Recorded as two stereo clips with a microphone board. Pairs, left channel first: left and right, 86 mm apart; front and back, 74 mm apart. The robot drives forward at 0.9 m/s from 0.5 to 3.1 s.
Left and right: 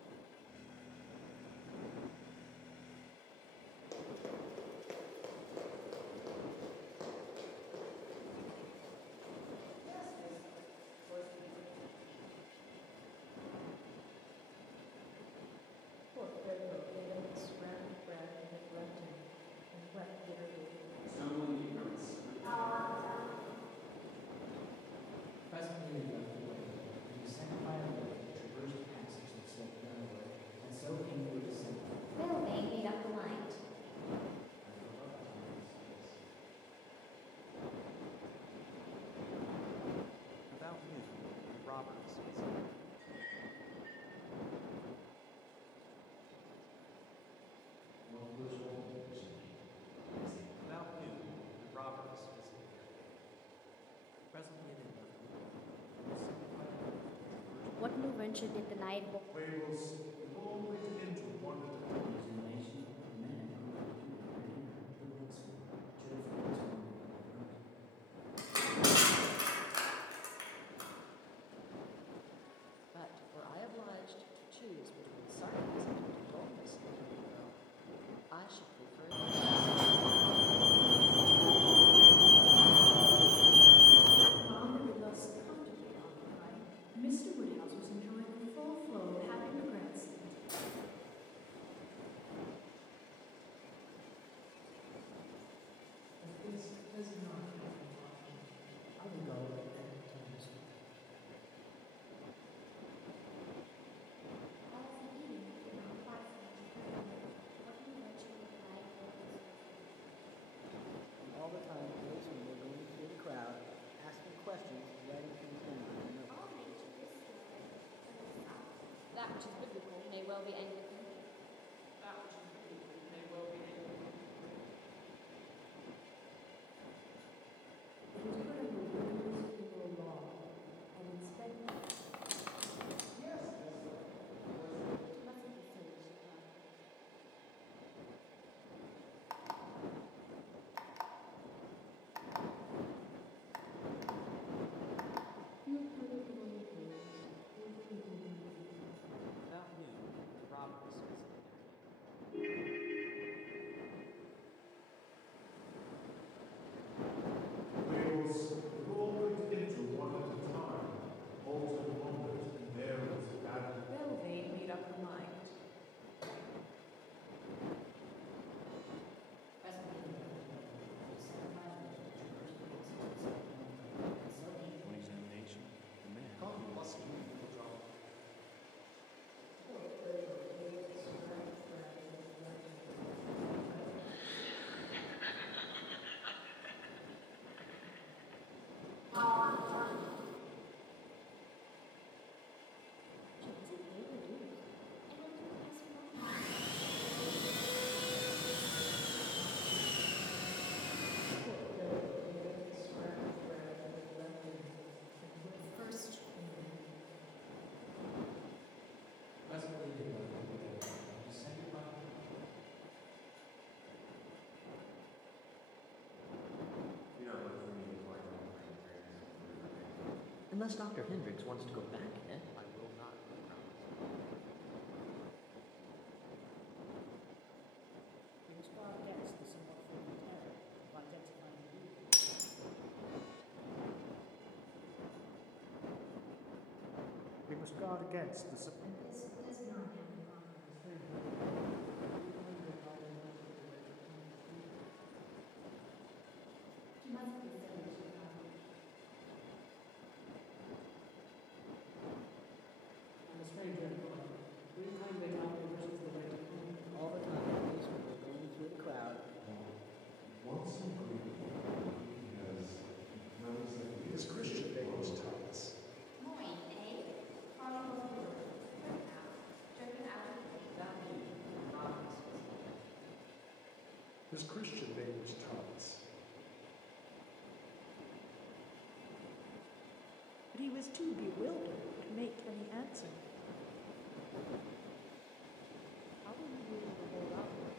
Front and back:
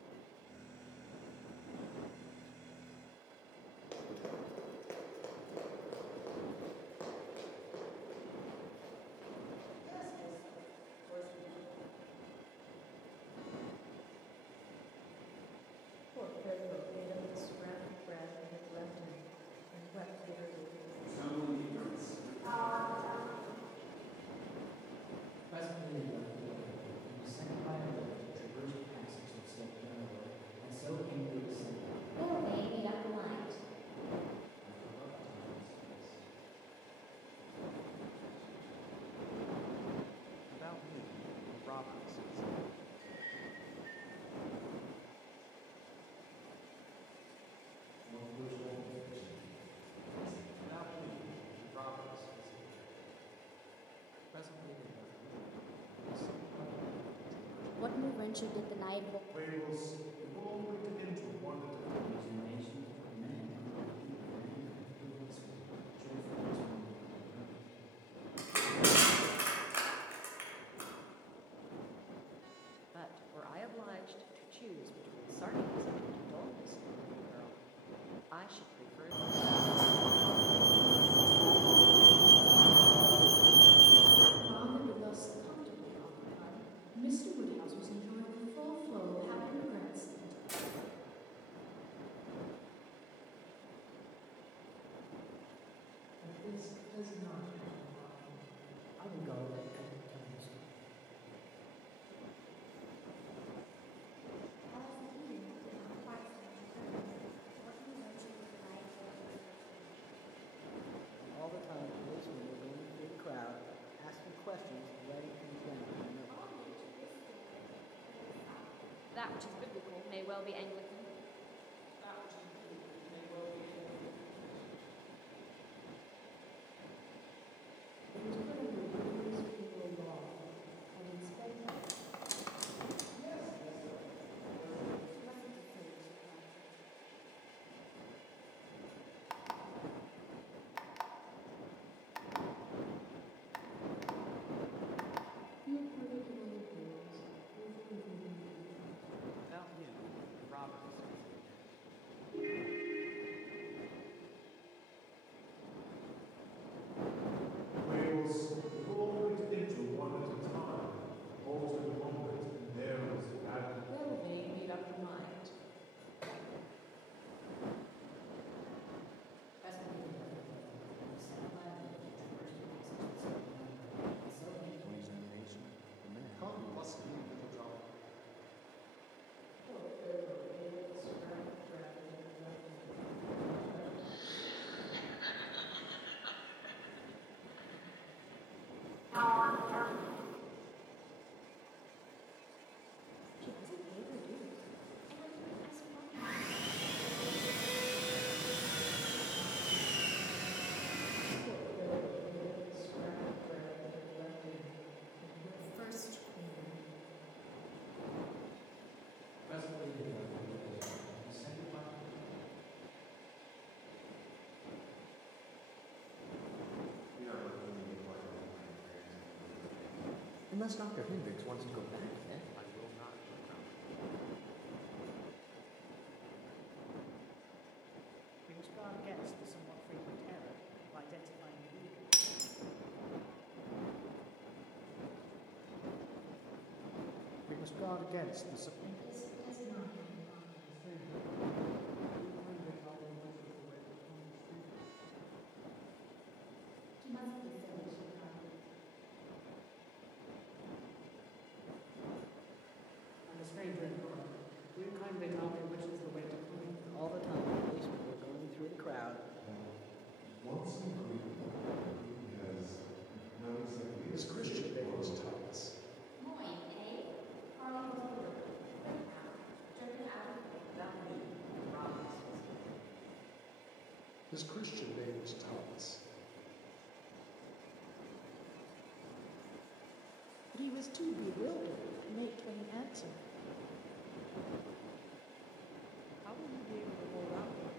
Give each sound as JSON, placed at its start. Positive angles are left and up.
{"t": 3.9, "sound": "running footsteps", "azimuth_deg": 65, "distance_m": 2.0}
{"t": 9.8, "sound": "a woman speaking", "azimuth_deg": -50, "distance_m": 2.5}
{"t": 16.1, "sound": "a woman speaking", "azimuth_deg": -45, "distance_m": 1.5}
{"t": 21.0, "sound": "a man speaking", "azimuth_deg": -130, "distance_m": 2.0}
{"t": 22.4, "sound": "a sliding door", "azimuth_deg": 145, "distance_m": 2.0}
{"t": 25.5, "sound": "a man speaking", "azimuth_deg": 165, "distance_m": 1.9}
{"t": 32.2, "sound": "a woman speaking", "azimuth_deg": 180, "distance_m": 1.2}
{"t": 34.6, "sound": "a man speaking", "azimuth_deg": -15, "distance_m": 1.8}
{"t": 40.5, "sound": "a man speaking", "azimuth_deg": 40, "distance_m": 0.6}
{"t": 43.0, "sound": "a clink", "azimuth_deg": -150, "distance_m": 3.5}
{"t": 48.0, "sound": "a man speaking", "azimuth_deg": -125, "distance_m": 3.0}
{"t": 50.6, "sound": "a man speaking", "azimuth_deg": 180, "distance_m": 2.0}
{"t": 54.3, "sound": "a man speaking", "azimuth_deg": 155, "distance_m": 1.2}
{"t": 57.8, "sound": "a woman speaking", "azimuth_deg": 15, "distance_m": 0.5}
{"t": 59.3, "sound": "a man speaking", "azimuth_deg": 145, "distance_m": 2.5}
{"t": 62.0, "sound": "a man speaking", "azimuth_deg": -100, "distance_m": 3.0}
{"t": 68.4, "sound": "crushing", "azimuth_deg": -125, "distance_m": 2.5}
{"t": 72.9, "sound": "a woman speaking", "azimuth_deg": 105, "distance_m": 0.8}
{"t": 79.1, "sound": "a fire alarm", "azimuth_deg": -15, "distance_m": 0.9}
{"t": 84.4, "sound": "a woman speaking", "azimuth_deg": 155, "distance_m": 1.8}
{"t": 90.5, "sound": "a gunshot", "azimuth_deg": 90, "distance_m": 1.6}
{"t": 96.2, "sound": "a woman speaking", "azimuth_deg": -110, "distance_m": 4.0}
{"t": 99.0, "sound": "a man speaking", "azimuth_deg": 115, "distance_m": 1.7}
{"t": 104.7, "sound": "a woman speaking", "azimuth_deg": -60, "distance_m": 1.9}
{"t": 107.6, "sound": "a woman speaking", "azimuth_deg": -55, "distance_m": 1.3}
{"t": 111.2, "sound": "a man speaking", "azimuth_deg": -40, "distance_m": 0.9}
{"t": 116.3, "sound": "a woman speaking", "azimuth_deg": 180, "distance_m": 1.8}
{"t": 119.1, "sound": "a woman speaking", "azimuth_deg": -85, "distance_m": 0.9}
{"t": 122.0, "sound": "a woman speaking", "azimuth_deg": -20, "distance_m": 2.0}
{"t": 128.1, "sound": "a woman speaking", "azimuth_deg": -160, "distance_m": 1.7}
{"t": 131.7, "sound": "cutlery clinking", "azimuth_deg": -25, "distance_m": 0.8}
{"t": 133.2, "sound": "a woman speaking", "azimuth_deg": -15, "distance_m": 2.5}
{"t": 135.1, "sound": "a woman speaking", "azimuth_deg": -45, "distance_m": 1.5}
{"t": 139.3, "sound": "an alarm clock", "azimuth_deg": -90, "distance_m": 0.7}
{"t": 145.7, "sound": "a woman speaking", "azimuth_deg": -15, "distance_m": 1.1}
{"t": 149.4, "sound": "a man speaking", "azimuth_deg": 110, "distance_m": 0.9}
{"t": 152.3, "sound": "a ringtone", "azimuth_deg": -175, "distance_m": 1.5}
{"t": 157.8, "sound": "a man speaking", "azimuth_deg": -155, "distance_m": 3.0}
{"t": 163.9, "sound": "a woman speaking", "azimuth_deg": 25, "distance_m": 1.3}
{"t": 166.2, "sound": "a thud", "azimuth_deg": 70, "distance_m": 2.0}
{"t": 169.6, "sound": "a man speaking", "azimuth_deg": -50, "distance_m": 3.5}
{"t": 174.8, "sound": "a man speaking", "azimuth_deg": -170, "distance_m": 0.7}
{"t": 176.4, "sound": "a man speaking", "azimuth_deg": -135, "distance_m": 1.4}
{"t": 179.7, "sound": "a woman speaking", "azimuth_deg": -115, "distance_m": 4.0}
{"t": 184.0, "sound": "laughter", "azimuth_deg": 20, "distance_m": 1.2}
{"t": 189.1, "sound": "a sliding door", "azimuth_deg": -110, "distance_m": 0.5}
{"t": 193.4, "sound": "a woman speaking", "azimuth_deg": 80, "distance_m": 1.5}
{"t": 196.1, "sound": "sawing", "azimuth_deg": 100, "distance_m": 2.5}
{"t": 201.4, "sound": "a woman speaking", "azimuth_deg": -20, "distance_m": 1.7}
{"t": 205.6, "sound": "a woman speaking", "azimuth_deg": -50, "distance_m": 1.6}
{"t": 209.5, "sound": "a man speaking", "azimuth_deg": -75, "distance_m": 3.5}
{"t": 210.8, "sound": "tapping", "azimuth_deg": -125, "distance_m": 4.0}
{"t": 217.2, "sound": "a man speaking", "azimuth_deg": -150, "distance_m": 1.5}
{"t": 220.5, "sound": "a man speaking", "azimuth_deg": 165, "distance_m": 0.6}
{"t": 222.6, "sound": "a man speaking", "azimuth_deg": 45, "distance_m": 0.7}
{"t": 228.5, "sound": "a man speaking", "azimuth_deg": -100, "distance_m": 1.0}
{"t": 232.1, "sound": "breaking glass", "azimuth_deg": 110, "distance_m": 0.7}
{"t": 237.5, "sound": "a man speaking", "azimuth_deg": -30, "distance_m": 0.7}
{"t": 238.8, "sound": "a woman speaking", "azimuth_deg": -35, "distance_m": 4.0}
{"t": 240.5, "sound": "a woman speaking", "azimuth_deg": -45, "distance_m": 1.0}
{"t": 247.0, "sound": "a woman speaking", "azimuth_deg": -160, "distance_m": 3.0}
{"t": 253.2, "sound": "a woman speaking", "azimuth_deg": 90, "distance_m": 2.0}
{"t": 256.8, "sound": "a man speaking", "azimuth_deg": -85, "distance_m": 0.8}
{"t": 259.4, "sound": "a man speaking", "azimuth_deg": -115, "distance_m": 3.5}
{"t": 264.1, "sound": "a man speaking", "azimuth_deg": -35, "distance_m": 1.6}
{"t": 266.2, "sound": "a woman speaking", "azimuth_deg": 165, "distance_m": 4.0}
{"t": 270.7, "sound": "a man speaking", "azimuth_deg": -130, "distance_m": 2.5}
{"t": 274.3, "sound": "a man speaking", "azimuth_deg": 25, "distance_m": 1.0}
{"t": 280.5, "sound": "a woman speaking", "azimuth_deg": 25, "distance_m": 0.5}
{"t": 286.2, "sound": "a woman speaking", "azimuth_deg": 95, "distance_m": 0.7}